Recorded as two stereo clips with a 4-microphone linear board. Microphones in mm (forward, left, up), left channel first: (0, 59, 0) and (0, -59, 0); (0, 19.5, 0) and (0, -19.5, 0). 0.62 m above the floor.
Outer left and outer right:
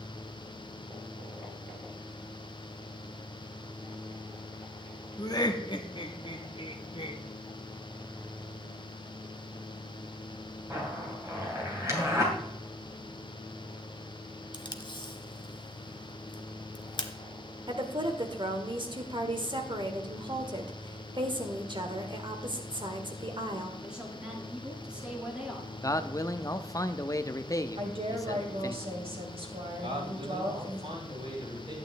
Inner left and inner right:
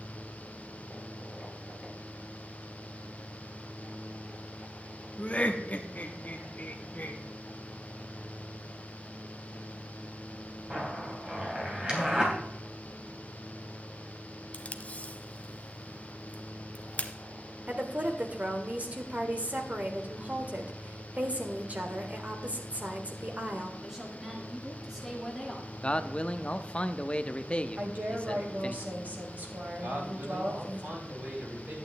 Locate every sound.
5.2 s laughter: 35° left (ahead or behind), 0.9 m; by 7.2 s 50° left (ahead or behind), 1.5 m
10.7 s a zipper: 25° right (ahead or behind), 3 m
14.5 s tape being pulled: 40° left (ahead or behind), 0.9 m
17.7 s a woman speaking: 45° right (ahead or behind), 1.7 m
23.8 s a woman speaking: 10° right (ahead or behind), 1.5 m
25.8 s a man speaking: 30° left (ahead or behind), 0.6 m
27.8 s a woman speaking: 50° right (ahead or behind), 3 m
29.8 s a man speaking: 55° right (ahead or behind), 5 m